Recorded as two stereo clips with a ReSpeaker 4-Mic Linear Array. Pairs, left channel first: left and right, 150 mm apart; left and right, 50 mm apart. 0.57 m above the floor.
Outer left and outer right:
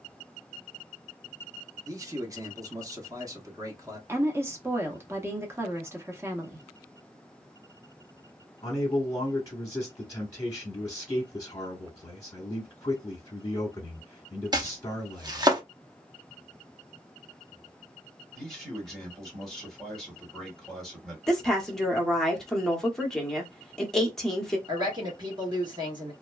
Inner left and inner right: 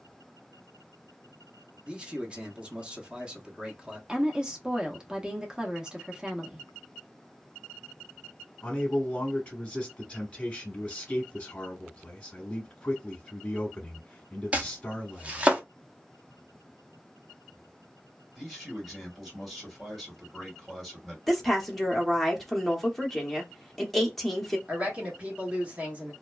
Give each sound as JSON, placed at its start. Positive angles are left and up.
{"t": 1.8, "sound": "a man speaking", "side_deg": -25, "distance_m": 0.8}
{"t": 4.1, "sound": "a woman speaking", "side_deg": -15, "distance_m": 0.6}
{"t": 8.6, "sound": "a man speaking", "side_deg": 25, "distance_m": 1.0}
{"t": 14.5, "sound": "chopping", "side_deg": -30, "distance_m": 0.6}
{"t": 18.3, "sound": "a man speaking", "side_deg": 0, "distance_m": 1.6}
{"t": 21.3, "sound": "a woman speaking", "side_deg": 5, "distance_m": 0.9}
{"t": 24.7, "sound": "a woman speaking", "side_deg": -30, "distance_m": 1.3}